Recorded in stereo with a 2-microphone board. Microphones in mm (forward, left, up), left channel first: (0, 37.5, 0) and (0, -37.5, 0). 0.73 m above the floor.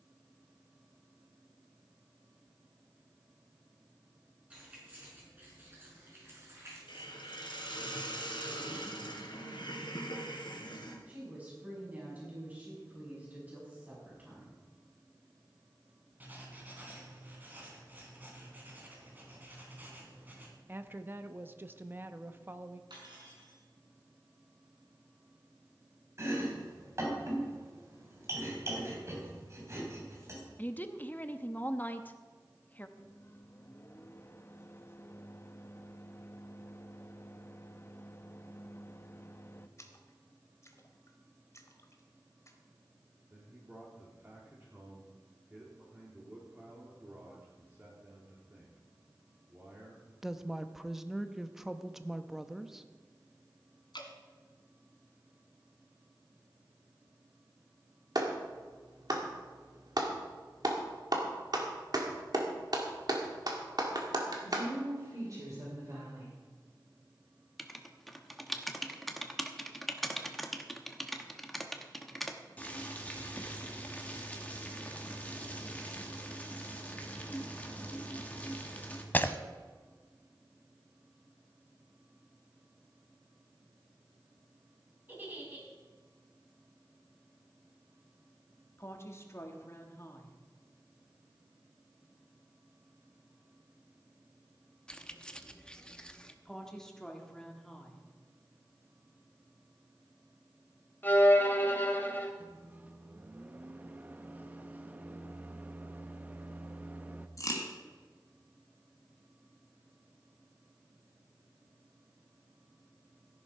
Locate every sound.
4.5 s keys jangling: 15° right (ahead or behind), 5 m; by 7.9 s 45° right (ahead or behind), 5.5 m
6.9 s a hiss: 75° left (ahead or behind), 3 m
11.1 s a woman speaking: 20° right (ahead or behind), 6 m
16.2 s writing: 25° right (ahead or behind), 3 m
20.7 s a woman speaking: 25° right (ahead or behind), 0.7 m
22.9 s cutlery clinking: 70° right (ahead or behind), 4.5 m
26.2 s chopping: 35° right (ahead or behind), 3.5 m
30.6 s a woman speaking: 25° left (ahead or behind), 0.7 m
33.0 s a microwave: 30° left (ahead or behind), 0.6 m
39.8 s a splash: 40° left (ahead or behind), 1.4 m
43.3 s a man speaking: 25° right (ahead or behind), 2.0 m
50.2 s a woman speaking: 5° right (ahead or behind), 0.7 m
53.9 s dripping: 70° left (ahead or behind), 2 m
58.1 s a clap: 55° right (ahead or behind), 1.7 m
64.4 s a woman speaking: 45° right (ahead or behind), 3.5 m
67.6 s writing: 5° left (ahead or behind), 1.0 m
72.6 s boiling: 20° left (ahead or behind), 1.6 m
79.1 s breaking glass: 25° left (ahead or behind), 0.7 m
85.1 s a giggle: 25° right (ahead or behind), 3.5 m
88.8 s a woman speaking: 35° left (ahead or behind), 1.7 m
94.9 s keys jangling: 10° left (ahead or behind), 0.8 m
96.5 s a woman speaking: 10° left (ahead or behind), 1.8 m
101.0 s a violin: 25° left (ahead or behind), 1.5 m
102.4 s a microwave: 20° right (ahead or behind), 0.7 m
107.4 s a crack: 45° left (ahead or behind), 2.5 m